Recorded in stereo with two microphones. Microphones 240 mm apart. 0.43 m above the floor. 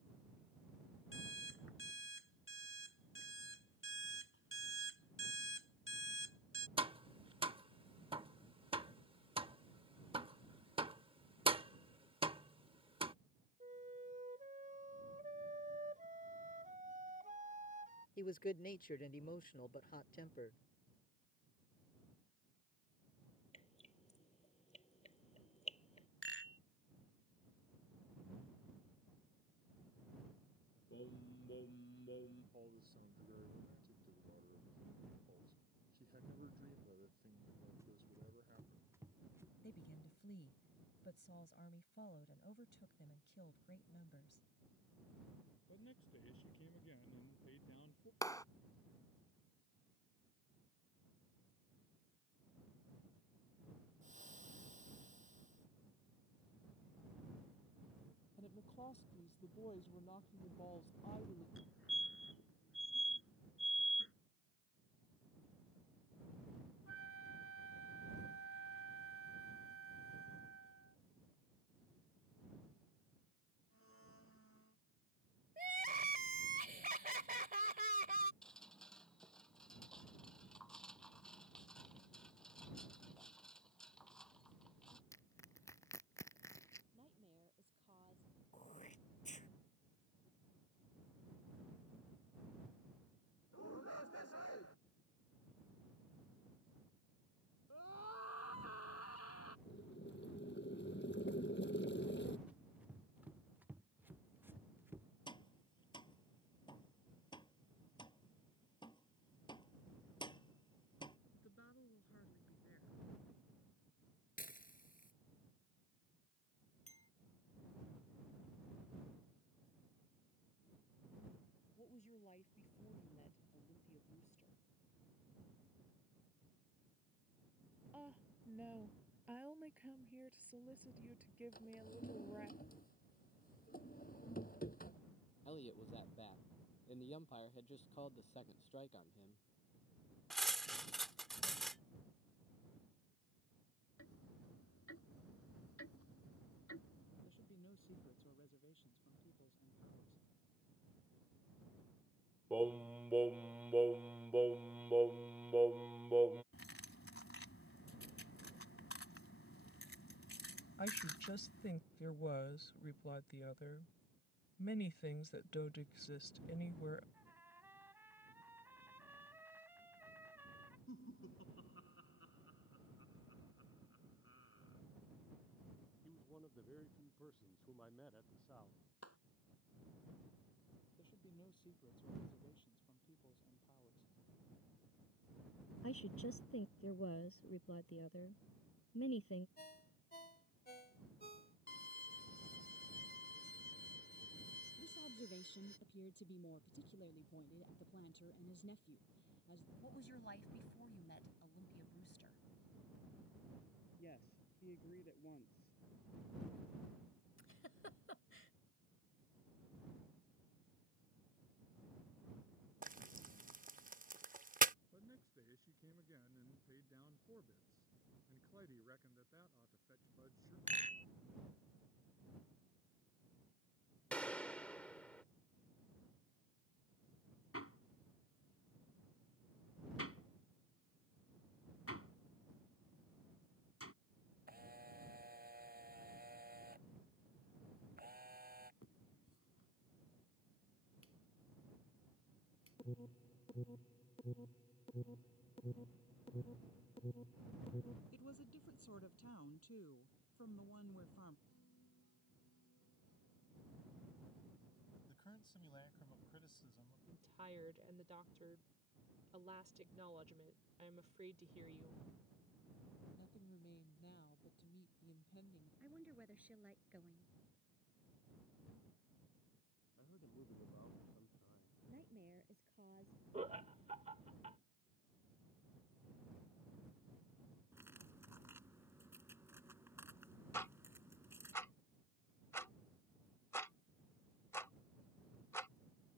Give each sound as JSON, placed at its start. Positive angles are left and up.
{"t": 1.1, "sound": "an alarm clock", "side_deg": 55}
{"t": 6.8, "sound": "tapping", "side_deg": -20}
{"t": 13.6, "sound": "a flute", "side_deg": -30}
{"t": 18.2, "sound": "a man speaking", "side_deg": 35}
{"t": 23.5, "sound": "dripping", "side_deg": 25}
{"t": 26.2, "sound": "a rattle", "side_deg": 70}
{"t": 30.9, "sound": "singing", "side_deg": 50}
{"t": 32.5, "sound": "a man speaking", "side_deg": -40}
{"t": 37.8, "sound": "running footsteps", "side_deg": -10}
{"t": 39.6, "sound": "a woman speaking", "side_deg": 45}
{"t": 45.7, "sound": "a man speaking", "side_deg": 65}
{"t": 48.2, "sound": "a clap", "side_deg": 15}
{"t": 54.0, "sound": "frying", "side_deg": -30}
{"t": 58.4, "sound": "a woman speaking", "side_deg": 25}
{"t": 61.6, "sound": "a fire alarm", "side_deg": 60}
{"t": 66.9, "sound": "a flute", "side_deg": 65}
{"t": 73.7, "sound": "a blender", "side_deg": 65}
{"t": 75.6, "sound": "crying", "side_deg": -35}
{"t": 78.4, "sound": "dripping", "side_deg": 5}
{"t": 85.1, "sound": "crushing", "side_deg": 10}
{"t": 86.9, "sound": "a woman speaking", "side_deg": -25}
{"t": 88.5, "sound": "throat clearing", "side_deg": 30}
{"t": 93.5, "sound": "a shout", "side_deg": 85}
{"t": 97.7, "sound": "a scream", "side_deg": 85}
{"t": 99.7, "sound": "boiling", "side_deg": 50}
{"t": 102.5, "sound": "running footsteps", "side_deg": -5}
{"t": 105.3, "sound": "tapping", "side_deg": 20}
{"t": 111.3, "sound": "a woman speaking", "side_deg": 70}
{"t": 114.4, "sound": "dishes clattering", "side_deg": 35}
{"t": 116.9, "sound": "a clink", "side_deg": 70}
{"t": 121.8, "sound": "a woman speaking", "side_deg": 30}
{"t": 127.9, "sound": "a woman speaking", "side_deg": -5}
{"t": 131.5, "sound": "a drawer", "side_deg": 35}
{"t": 135.4, "sound": "a man speaking", "side_deg": 25}
{"t": 140.3, "sound": "cutlery clinking", "side_deg": 0}
{"t": 144.0, "sound": "ticking", "side_deg": 75}
{"t": 147.2, "sound": "a man speaking", "side_deg": 55}
{"t": 152.5, "sound": "singing", "side_deg": -5}
{"t": 156.5, "sound": "cutlery clinking", "side_deg": 65}
{"t": 160.8, "sound": "a woman speaking", "side_deg": 45}
{"t": 167.1, "sound": "a trumpet", "side_deg": -10}
{"t": 170.9, "sound": "laughter", "side_deg": 60}
{"t": 176.0, "sound": "a man speaking", "side_deg": 5}
{"t": 179.0, "sound": "a clap", "side_deg": 85}
{"t": 181.0, "sound": "a man speaking", "side_deg": 20}
{"t": 185.8, "sound": "a woman speaking", "side_deg": 65}
{"t": 189.6, "sound": "a ringtone", "side_deg": 40}
{"t": 191.7, "sound": "a violin", "side_deg": 45}
{"t": 194.8, "sound": "a woman speaking", "side_deg": 50}
{"t": 199.8, "sound": "a woman speaking", "side_deg": 50}
{"t": 204.0, "sound": "a man speaking", "side_deg": 40}
{"t": 207.4, "sound": "a giggle", "side_deg": 55}
{"t": 212.8, "sound": "frying", "side_deg": -35}
{"t": 214.9, "sound": "a man speaking", "side_deg": -15}
{"t": 220.7, "sound": "a rattle", "side_deg": -30}
{"t": 224.1, "sound": "a gunshot", "side_deg": 5}
{"t": 227.5, "sound": "hammering", "side_deg": 70}
{"t": 234.5, "sound": "a camera shutter", "side_deg": -40}
{"t": 238.8, "sound": "a finger snap", "side_deg": 70}
{"t": 242.8, "sound": "an alarm", "side_deg": 25}
{"t": 248.1, "sound": "a woman speaking", "side_deg": 75}
{"t": 251.5, "sound": "a piano", "side_deg": 80}
{"t": 255.1, "sound": "a man speaking", "side_deg": 20}
{"t": 257.1, "sound": "a woman speaking", "side_deg": -25}
{"t": 263.2, "sound": "a woman speaking", "side_deg": 45}
{"t": 265.8, "sound": "a woman speaking", "side_deg": -5}
{"t": 270.0, "sound": "a man speaking", "side_deg": 85}
{"t": 271.9, "sound": "a woman speaking", "side_deg": -40}
{"t": 273.3, "sound": "laughter", "side_deg": -30}
{"t": 277.7, "sound": "cutlery clinking", "side_deg": -10}
{"t": 280.5, "sound": "ticking", "side_deg": 10}